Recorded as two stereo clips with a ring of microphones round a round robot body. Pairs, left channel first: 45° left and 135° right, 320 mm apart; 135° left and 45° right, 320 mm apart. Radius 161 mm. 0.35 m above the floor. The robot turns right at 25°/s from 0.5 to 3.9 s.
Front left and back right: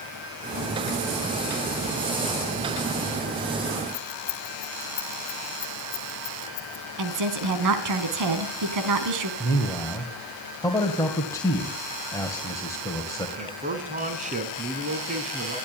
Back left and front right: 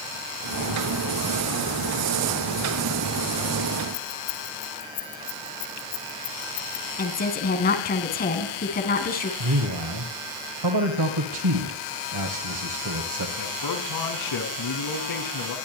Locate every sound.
3.9 s keys jangling: 110° left, 3.5 m
7.0 s a woman speaking: 165° right, 3.5 m
9.4 s a man speaking: 35° right, 2 m
13.4 s a man speaking: 160° left, 4 m